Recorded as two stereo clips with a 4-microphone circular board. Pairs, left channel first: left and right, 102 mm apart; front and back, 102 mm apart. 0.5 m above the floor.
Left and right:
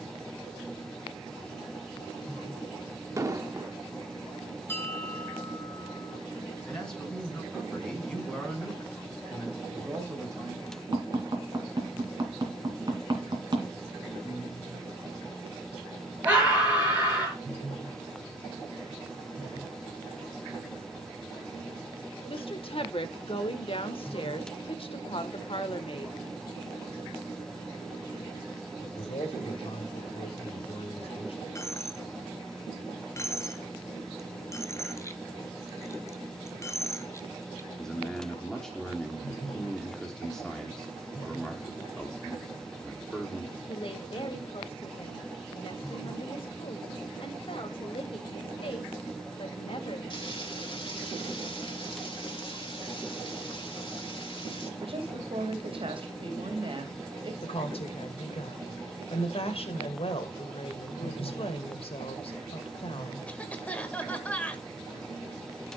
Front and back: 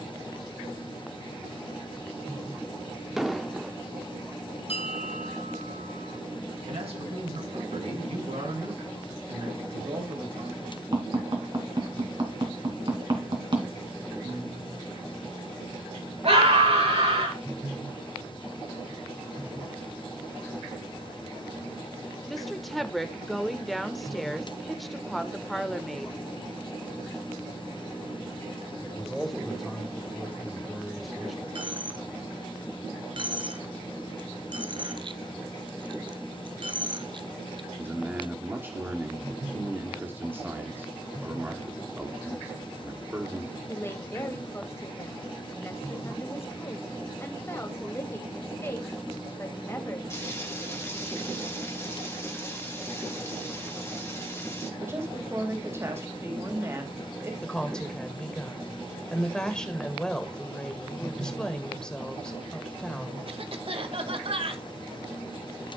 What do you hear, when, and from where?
3.2 s an explosion: 95° right, 1.0 m
4.7 s a bell: 20° left, 1.6 m
6.7 s a man speaking: 175° left, 4 m
9.6 s a man speaking: 150° right, 4 m
10.9 s tapping: 140° right, 2.5 m
14.2 s a guitar: 170° right, 7 m
16.2 s a scream: 165° right, 7.5 m
22.3 s a woman speaking: 90° left, 1.1 m
28.8 s a man speaking: 90° left, 2.5 m
31.6 s a dropped coin: 150° left, 0.8 m
37.8 s a man speaking: 165° left, 1.4 m
43.7 s a woman speaking: 65° left, 2 m
50.1 s frying: 60° left, 2 m
54.8 s a woman speaking: 115° right, 3.5 m
57.4 s a woman speaking: 80° left, 1.7 m
63.3 s a cough: 165° left, 1.6 m